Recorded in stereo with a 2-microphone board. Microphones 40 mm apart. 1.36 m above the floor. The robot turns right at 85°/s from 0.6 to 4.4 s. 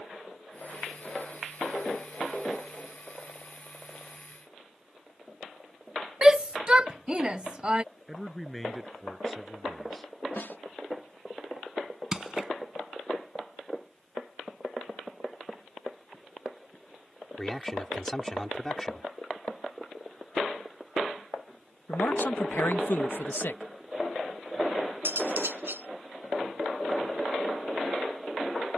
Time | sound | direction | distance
6.2 | a shout | 25° right (ahead or behind) | ?
8.1 | a man speaking | 5° left (ahead or behind) | ?
10.4 | a snare drum | 60° left (ahead or behind) | ?
12.1 | crushing | 20° right (ahead or behind) | ?
17.4 | a man speaking | 15° left (ahead or behind) | ?
21.9 | a man speaking | 75° left (ahead or behind) | ?
25.1 | cutlery clinking | 70° right (ahead or behind) | ?